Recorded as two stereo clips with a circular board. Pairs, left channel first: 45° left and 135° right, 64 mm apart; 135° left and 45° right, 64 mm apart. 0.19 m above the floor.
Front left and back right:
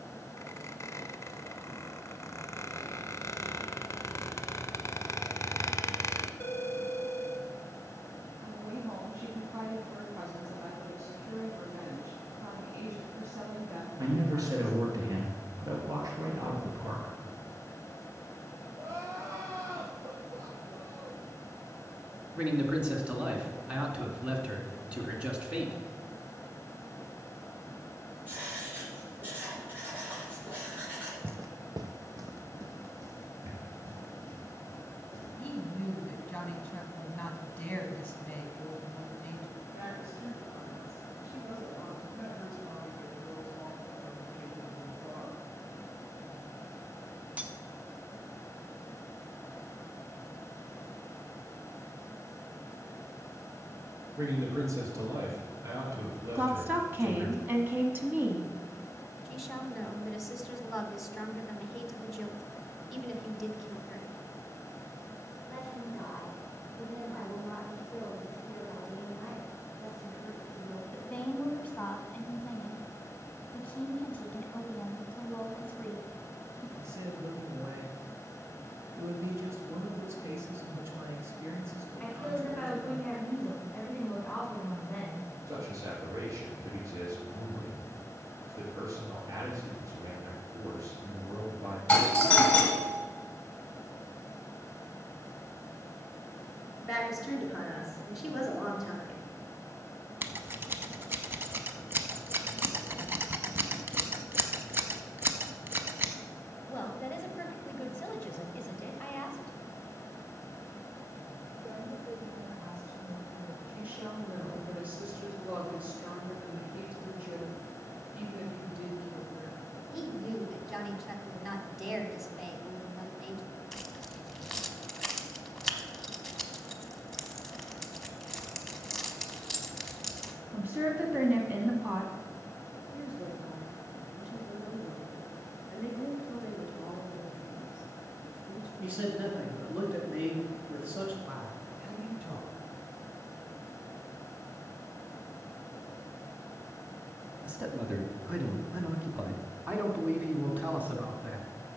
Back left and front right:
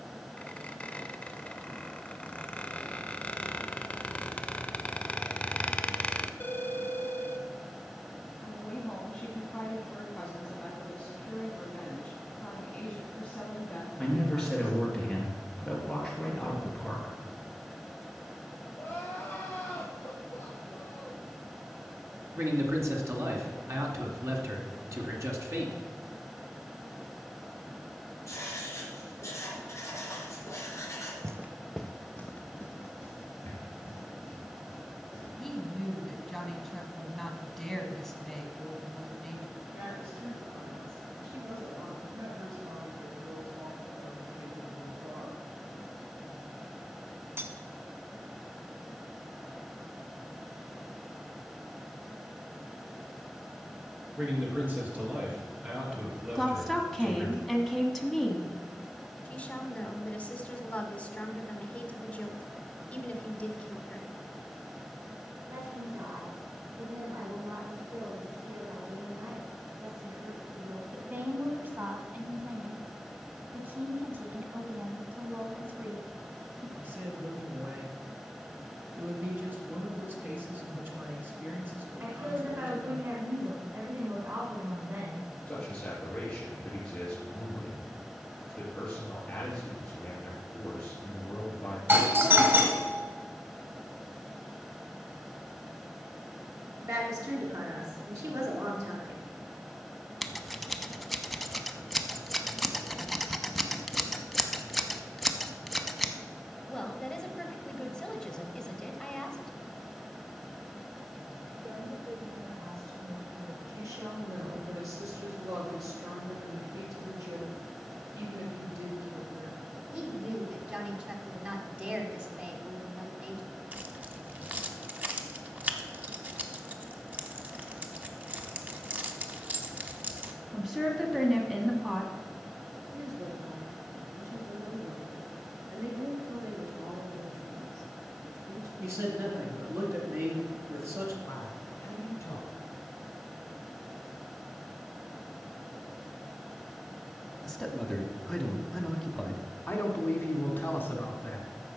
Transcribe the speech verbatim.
I never said a word to him, but I walked right out of the park. Bringing the princess to life, I ought to have left her to her just fate. He knew that Johnny Chuck would not dare disobey Old Mother Nature. That is true. She wasn't on competitors on the girls off of the table in the bar. Bringing the princess to life, I ought to have left Falstaff came and came to me. She shall know that a sister's love is stronger than the hate of a jilt, even if you did kill her. Let him die. For then I will not fulfill his spirit on any night, lest he hurt the guilty. The vain wooers thought and complained. The king had taken opium to lull his grief. I said, looking away, it would be just one of those cases in which my experiences were I feel as if I wouldn't have used them. Everything looked awful enough then. Such a separation could exist only if the personal attitudes ran their course in the world by That is true upon us, and she was a long time. Well, that is a perfectly good syllogism, isn't it? I asked. You shall know that a sister's love is stronger than the hate of a jilt, even if you did kill her. He knew that Johnny Chuck would not dare disobey Old Mother Nature. Observe the turnip in the pot. Here's what happened. And they did till they were all their things. You said nothing, but looked at me with such power. How do you talk? Stepmother, I don't, I'm occupied. I don't believe he will tell us about that.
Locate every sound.
0.4 s a squeak: 70° left, 0.5 m
6.4 s a phone ringing: 90° left, 0.8 m
8.4 s a woman speaking: 155° right, 1.4 m
14.0 s a man speaking: 140° right, 3.5 m
18.8 s crying: 165° right, 3.5 m
22.4 s a man speaking: 70° right, 1.9 m
28.3 s writing: 170° left, 3.5 m
31.2 s footsteps: 80° right, 0.5 m; by 35.3 s 175° right, 5 m
35.4 s a woman speaking: 50° left, 1.4 m
39.7 s a woman speaking: 85° right, 4 m
42.1 s a woman speaking: 35° right, 4.5 m
47.4 s cutlery clinking: 75° right, 0.8 m
54.2 s a man speaking: 110° right, 3 m
56.4 s a woman speaking: 135° right, 1.4 m
59.2 s a woman speaking: 135° left, 1.0 m
65.5 s a woman speaking: 45° right, 3.5 m
70.9 s a woman speaking: 15° right, 1.7 m
76.8 s a man speaking: 100° right, 2.5 m
82.0 s a woman speaking: 25° right, 1.6 m
85.5 s a man speaking: 150° right, 3.5 m
91.9 s a doorbell: 20° right, 2.0 m
96.8 s a woman speaking: 50° right, 2 m
100.2 s scissors: 135° right, 0.7 m
106.7 s a woman speaking: 65° left, 1.0 m
111.6 s a woman speaking: 85° right, 4 m
113.7 s a woman speaking: 75° right, 5 m
119.9 s a woman speaking: 55° right, 1.5 m
123.7 s keys jangling: 30° right, 0.9 m
130.5 s a woman speaking: 120° right, 1.8 m
132.9 s a woman speaking: 70° right, 2.5 m
138.8 s a man speaking: 75° right, 3 m
141.2 s a man speaking: 155° left, 2.5 m
147.4 s a man speaking: 140° right, 1.3 m
149.7 s a man speaking: straight behind, 1.7 m